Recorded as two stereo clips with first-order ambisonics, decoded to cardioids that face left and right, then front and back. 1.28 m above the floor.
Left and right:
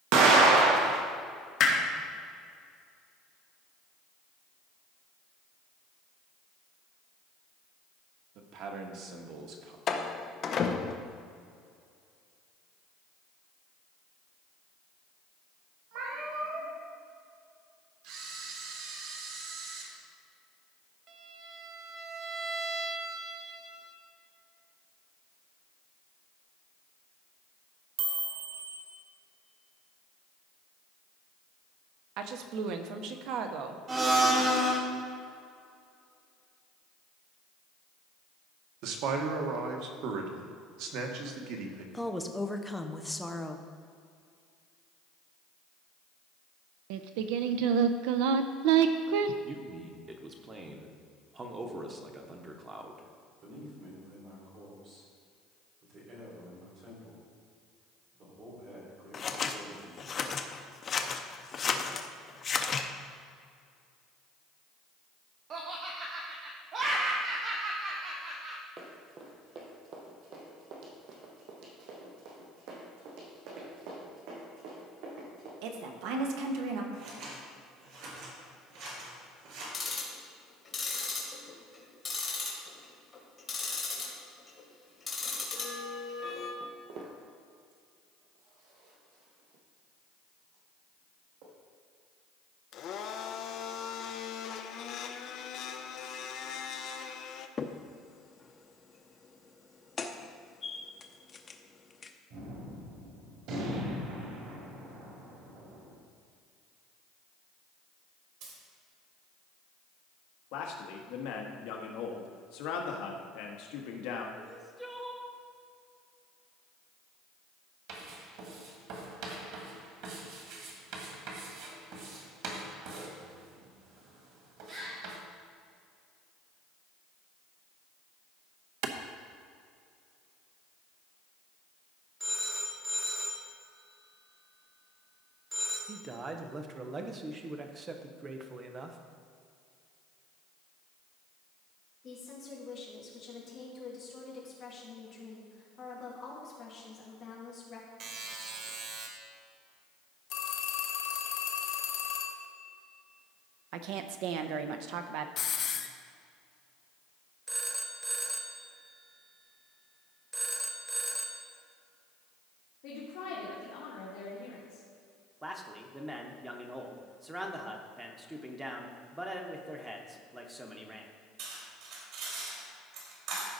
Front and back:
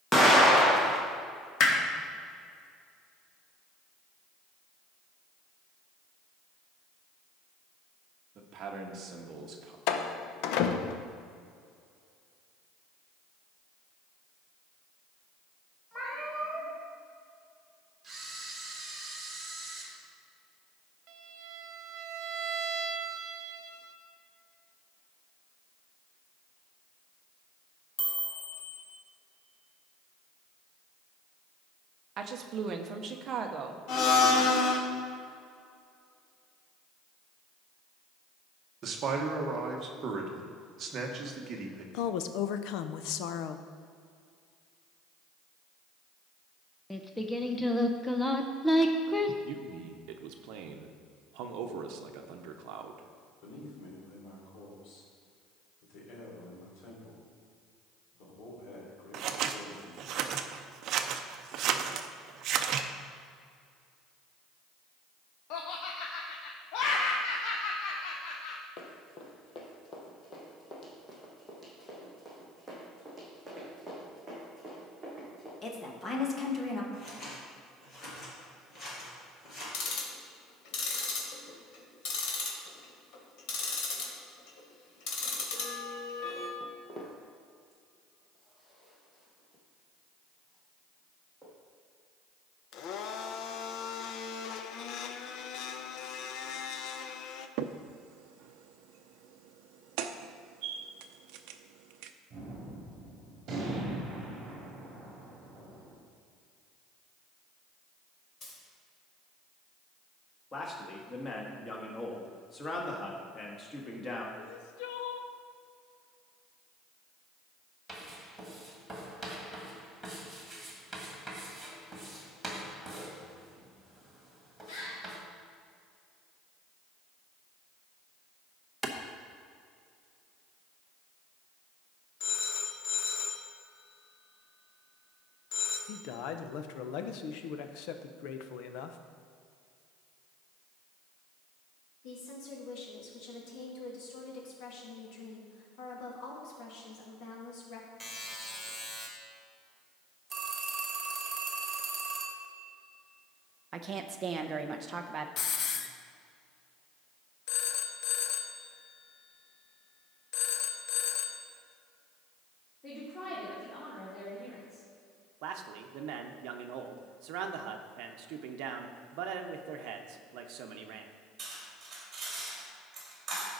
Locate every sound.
0.1 s an explosion: 80° right, 1.4 m
1.6 s hammering: 40° left, 1.7 m
8.3 s a man speaking: 125° right, 1.2 m
9.9 s a door slam: 25° left, 0.7 m
15.9 s a cat meowing: 80° right, 2.5 m
18.0 s a camera shutter: 105° right, 1.7 m
21.1 s a violin: 145° right, 0.8 m
28.0 s a chime: 70° right, 2 m
32.2 s a woman speaking: 125° right, 0.8 m
33.9 s a blender: 25° right, 1.3 m
38.8 s a man speaking: 120° right, 1.2 m
41.9 s a woman speaking: 5° left, 0.6 m
46.9 s singing: 85° right, 0.5 m
49.4 s a man speaking: 160° right, 0.8 m
53.4 s a man speaking: 35° right, 3 m
59.1 s scissors: 150° left, 0.6 m
65.5 s laughter: 30° right, 0.8 m
68.8 s running footsteps: 30° right, 2 m; by 75.5 s 95° right, 5.5 m
75.6 s a woman speaking: 70° right, 1.5 m
76.9 s scissors: 65° right, 3.5 m
79.7 s ticking: 15° left, 2.5 m
86.6 s footsteps: 55° right, 1.8 m; by 91.5 s 85° right, 4 m
92.7 s a blender: 40° left, 0.6 m
97.6 s a crack: 160° left, 0.5 m
102.3 s a gunshot: 125° right, 2.5 m
108.4 s a dropped coin: 65° right, 2.5 m
110.5 s a man speaking: 70° left, 1.5 m
114.4 s crying: straight ahead, 0.7 m
117.9 s writing: 95° right, 1.9 m
124.7 s a bird: 20° right, 2.5 m
128.8 s a clap: 100° right, 0.9 m
132.2 s a phone ringing: 10° right, 1.6 m
135.9 s a man speaking: 20° right, 0.7 m
142.0 s a woman speaking: 25° left, 2.5 m
148.0 s a buzzer: 80° right, 1.2 m
150.3 s a phone ringing: 105° left, 1.3 m
153.7 s a woman speaking: 115° right, 0.5 m
155.4 s a hiss: 40° left, 0.6 m
157.5 s a phone ringing: 5° right, 0.7 m
162.8 s a woman speaking: 75° left, 2 m
165.4 s a man speaking: 170° right, 0.8 m
171.4 s cutlery clinking: 115° right, 3 m